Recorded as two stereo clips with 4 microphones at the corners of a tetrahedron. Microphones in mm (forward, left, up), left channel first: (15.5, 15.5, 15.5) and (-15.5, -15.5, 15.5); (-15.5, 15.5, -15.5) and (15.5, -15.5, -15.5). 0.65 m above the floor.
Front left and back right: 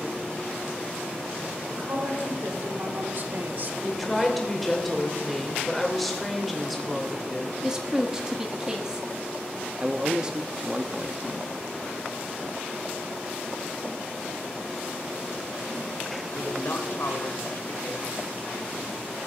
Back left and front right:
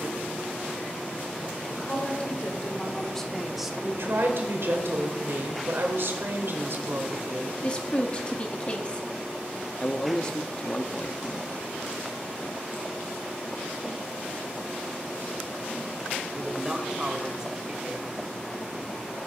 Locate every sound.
1.7 s a woman speaking: 165° right, 3.5 m; by 3.7 s 125° right, 1.3 m
3.8 s a woman speaking: 45° right, 2.5 m
7.6 s a woman speaking: 165° left, 1.2 m
9.8 s a man speaking: 175° left, 0.6 m
16.3 s a woman speaking: 25° left, 2 m